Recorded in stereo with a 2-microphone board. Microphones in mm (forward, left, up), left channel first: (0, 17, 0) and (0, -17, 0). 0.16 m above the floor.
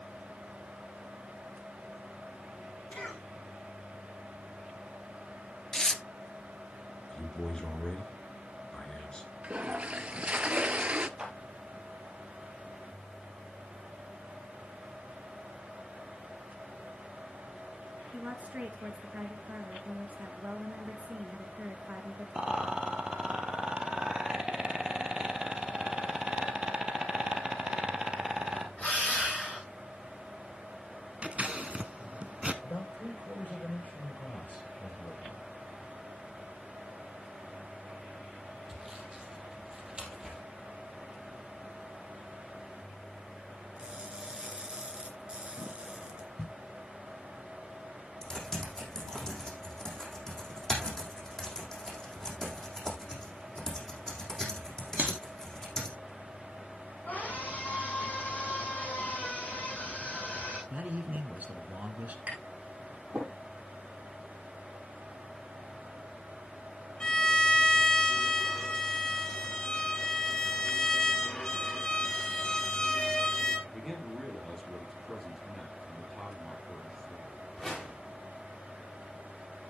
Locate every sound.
2.9 s a cough: 45° left (ahead or behind), 8.5 m
5.7 s tearing paper: 20° left (ahead or behind), 0.6 m
7.1 s a man speaking: 20° left (ahead or behind), 2 m
9.4 s a toilet flushing: 40° right (ahead or behind), 0.5 m
11.2 s a clap: 25° right (ahead or behind), 3.5 m
18.1 s a woman speaking: 40° right (ahead or behind), 2 m
22.4 s a rattle: 30° right (ahead or behind), 1.7 m
28.8 s a drill: 45° left (ahead or behind), 8.5 m
31.2 s scissors: 35° right (ahead or behind), 0.9 m
32.6 s a man speaking: 45° left (ahead or behind), 8.5 m
38.7 s sawing: 25° right (ahead or behind), 3 m
43.8 s crushing: 30° right (ahead or behind), 3 m
46.4 s a thud: 5° right (ahead or behind), 2 m
48.2 s typing on a keyboard: 15° left (ahead or behind), 4.5 m
55.0 s a clap: 45° right (ahead or behind), 2.5 m
57.0 s a scream: 50° left (ahead or behind), 8 m
60.7 s a man speaking: 45° right (ahead or behind), 1.5 m
62.3 s tapping: 40° right (ahead or behind), 6.5 m
67.0 s a violin: 15° left (ahead or behind), 2 m
73.7 s a man speaking: centre (ahead or behind), 3 m
77.6 s a whoosh: 15° left (ahead or behind), 6 m